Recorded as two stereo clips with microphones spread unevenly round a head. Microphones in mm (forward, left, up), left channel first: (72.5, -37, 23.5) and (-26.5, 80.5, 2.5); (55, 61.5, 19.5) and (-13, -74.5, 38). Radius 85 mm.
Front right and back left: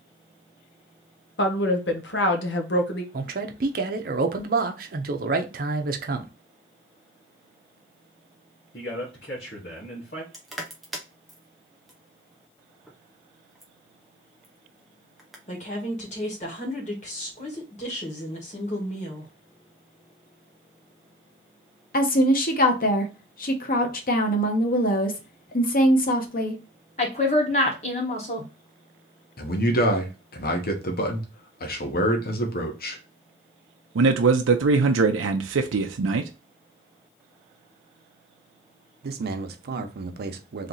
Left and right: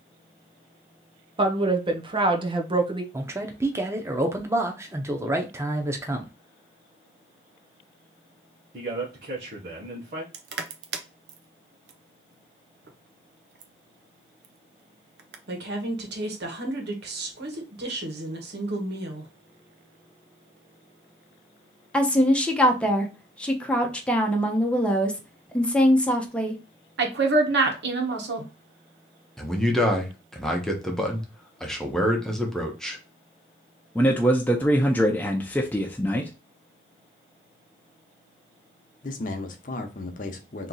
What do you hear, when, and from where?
1.4 s a woman speaking: 60° right, 0.9 m
3.1 s a man speaking: 170° left, 0.7 m
8.7 s a man speaking: 85° right, 1.3 m
10.3 s crushing: 135° right, 0.6 m
15.5 s a woman speaking: 100° right, 1.5 m
21.9 s a woman speaking: 20° right, 1.1 m
27.0 s a woman speaking: 105° right, 1.4 m
29.4 s a man speaking: 25° right, 1.1 m
34.0 s a man speaking: 145° left, 0.5 m
39.0 s a man speaking: 110° left, 0.8 m